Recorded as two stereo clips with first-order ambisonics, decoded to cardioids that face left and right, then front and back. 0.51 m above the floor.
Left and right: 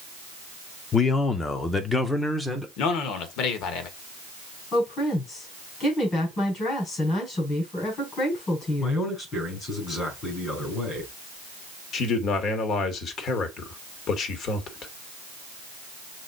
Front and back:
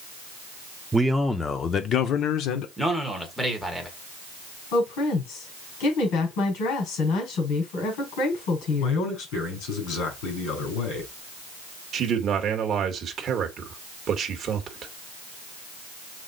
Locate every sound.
0.9 s a man speaking: 115° left, 0.7 m; by 2.7 s 5° left, 1.0 m
2.8 s a man speaking: 85° left, 1.4 m
4.7 s a woman speaking: 25° left, 4.5 m
8.8 s a man speaking: 25° left, 4.5 m
11.9 s a man speaking: 130° left, 1.3 m